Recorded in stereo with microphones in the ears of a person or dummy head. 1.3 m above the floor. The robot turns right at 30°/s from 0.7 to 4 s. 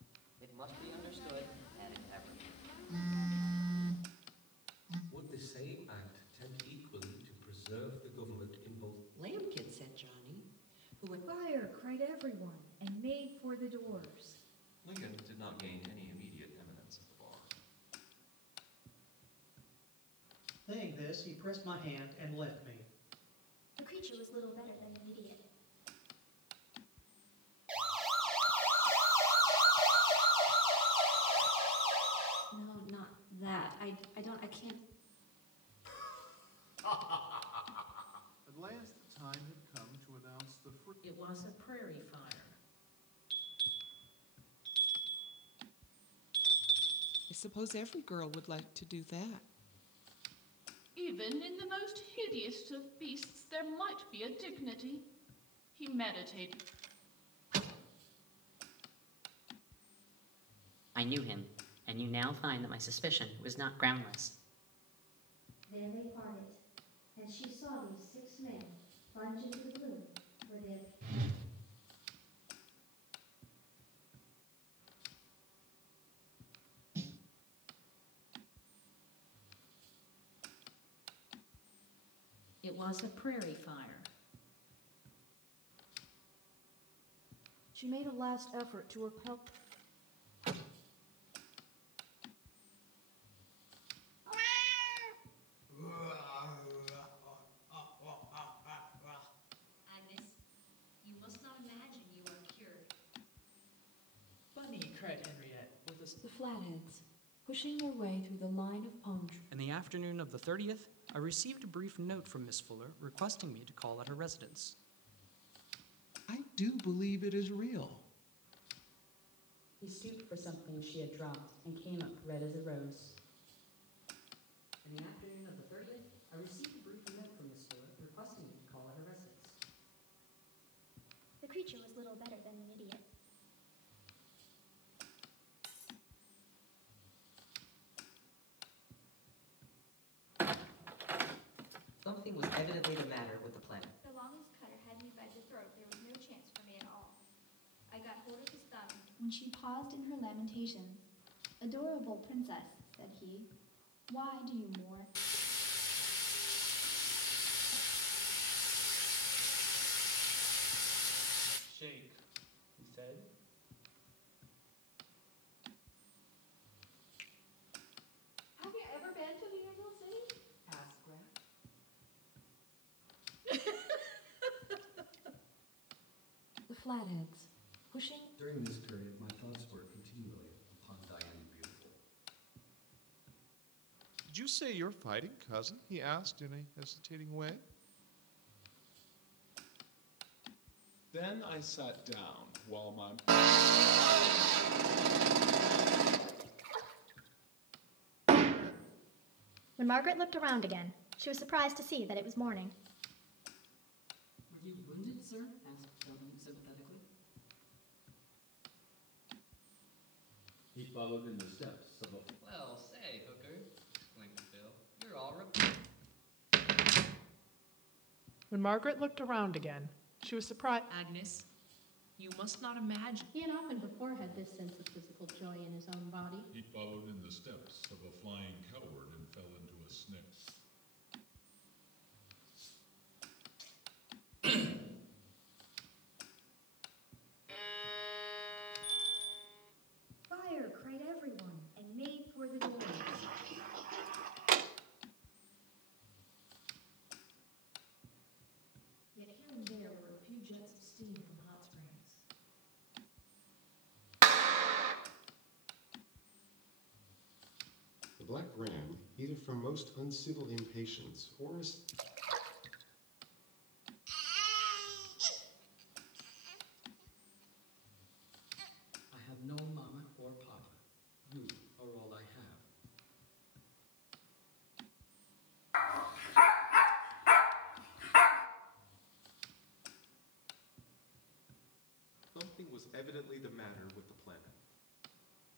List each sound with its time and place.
0.4 s a man speaking: 155° right, 3 m; by 2.6 s 100° right, 3 m
2.9 s a phone buzzing: 170° right, 1.6 m; by 5.0 s 140° right, 1.6 m
5.1 s a man speaking: 55° left (ahead or behind), 5.5 m
9.2 s a woman speaking: 40° right (ahead or behind), 3.5 m
11.3 s a woman speaking: 65° right (ahead or behind), 1.5 m
14.8 s a man speaking: 60° left (ahead or behind), 5.5 m
20.7 s a man speaking: 50° left (ahead or behind), 7.5 m
23.8 s a woman speaking: 75° left (ahead or behind), 7.5 m
27.7 s a siren: 5° right (ahead or behind), 2 m; by 32.4 s 40° left (ahead or behind), 5.5 m
32.5 s a woman speaking: 60° left (ahead or behind), 3.5 m
35.9 s laughter: 65° left (ahead or behind), 4 m
38.5 s a man speaking: 20° right (ahead or behind), 2.5 m
41.0 s a woman speaking: 80° left, 4 m
43.3 s a bell: 10° left (ahead or behind), 6.5 m
47.3 s a woman speaking: 35° left (ahead or behind), 0.5 m
51.0 s a woman speaking: 5° left (ahead or behind), 2.0 m
56.6 s a rattle: 45° right (ahead or behind), 1.6 m
61.0 s a man speaking: 15° right (ahead or behind), 1.5 m
65.7 s a woman speaking: 60° left (ahead or behind), 9 m
71.0 s a whoosh: 45° right (ahead or behind), 2.5 m
77.0 s a snare drum: 15° right (ahead or behind), 0.6 m
82.6 s a woman speaking: 85° left, 1.9 m
87.8 s a woman speaking: 20° right (ahead or behind), 0.9 m
89.5 s a rattle: 45° right (ahead or behind), 1.8 m
94.3 s a cat meowing: 45° right (ahead or behind), 0.8 m
95.7 s laughter: 75° left (ahead or behind), 4.5 m
99.9 s a woman speaking: 55° left (ahead or behind), 10 m
104.5 s a woman speaking: 50° left (ahead or behind), 4 m
106.2 s a woman speaking: 35° left (ahead or behind), 2 m
109.5 s a man speaking: 80° right, 0.7 m
116.3 s a woman speaking: 50° left (ahead or behind), 0.8 m
119.8 s a woman speaking: 15° left (ahead or behind), 3 m
124.8 s a man speaking: 70° left (ahead or behind), 4 m
131.4 s a woman speaking: 40° right (ahead or behind), 2.5 m
135.7 s cutlery clinking: 80° left, 6 m
140.4 s a clunk: 15° right (ahead or behind), 0.7 m
142.1 s a man speaking: 85° left, 5 m
144.0 s a woman speaking: 60° left (ahead or behind), 5.5 m
149.2 s a woman speaking: 35° left (ahead or behind), 3 m
155.2 s frying: 20° left (ahead or behind), 1.1 m
161.7 s a woman speaking: 15° right (ahead or behind), 5 m
167.2 s a finger snap: 40° left (ahead or behind), 1.3 m
168.6 s a woman speaking: 65° left (ahead or behind), 4.5 m
173.4 s a giggle: 50° right (ahead or behind), 1.3 m
176.7 s a woman speaking: 20° left (ahead or behind), 1.1 m
178.4 s a man speaking: 80° left, 6.5 m
184.3 s a man speaking: 55° right (ahead or behind), 0.5 m
191.1 s a man speaking: 50° left (ahead or behind), 1.7 m
193.3 s a drill: 70° right (ahead or behind), 2 m
196.3 s a splash: 70° right (ahead or behind), 2.5 m
198.3 s hammering: 35° right (ahead or behind), 0.9 m
199.8 s a woman speaking: 15° right (ahead or behind), 1.0 m
204.5 s a man speaking: 65° left (ahead or behind), 8 m
210.8 s a man speaking: 50° left (ahead or behind), 3 m
212.4 s a man speaking: 5° left (ahead or behind), 6 m
215.5 s a cupboard door: 45° right (ahead or behind), 0.5 m
218.5 s a woman speaking: 5° right (ahead or behind), 0.8 m
220.9 s a woman speaking: 70° right (ahead or behind), 1.6 m
223.3 s a woman speaking: 25° right (ahead or behind), 3 m
226.5 s a man speaking: 45° right (ahead or behind), 3.5 m
230.3 s tearing paper: 30° left (ahead or behind), 9.5 m
234.4 s throat clearing: 30° right (ahead or behind), 4 m
237.5 s a violin: 10° left (ahead or behind), 0.9 m
238.8 s a bell: 60° left (ahead or behind), 4.5 m
240.3 s a woman speaking: 55° right (ahead or behind), 3 m
242.6 s a sliding door: 45° right (ahead or behind), 0.6 m
249.2 s a woman speaking: 85° left, 10 m
254.2 s a clap: 40° right (ahead or behind), 1.9 m
258.2 s a man speaking: 40° left (ahead or behind), 4 m
261.9 s a splash: 75° right (ahead or behind), 1.5 m
264.1 s a baby crying: 80° right, 2.5 m
269.1 s a man speaking: 80° left, 4 m
275.7 s a dog barking: 40° left (ahead or behind), 1.1 m
282.4 s a man speaking: 70° left (ahead or behind), 1.8 m